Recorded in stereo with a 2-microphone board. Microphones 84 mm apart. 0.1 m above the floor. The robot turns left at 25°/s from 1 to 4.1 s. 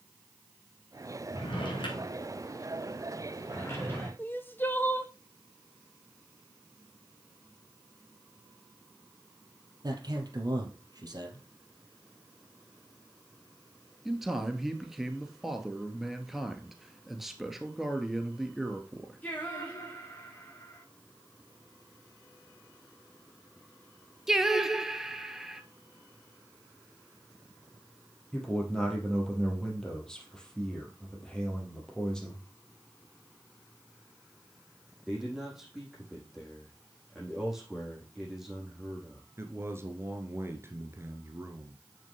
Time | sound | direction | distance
1.3 | a drawer | 80° left | 3.5 m
4.2 | crying | 25° left (ahead or behind) | 0.7 m
9.8 | a man speaking | 55° right (ahead or behind) | 2.5 m
14.1 | a man speaking | 5° right (ahead or behind) | 1.5 m
19.2 | singing | 20° left (ahead or behind) | 3 m
24.3 | singing | 5° right (ahead or behind) | 0.8 m
28.3 | a man speaking | 10° left (ahead or behind) | 3.5 m
35.1 | a man speaking | 5° right (ahead or behind) | 5 m
39.4 | a man speaking | 30° right (ahead or behind) | 1.3 m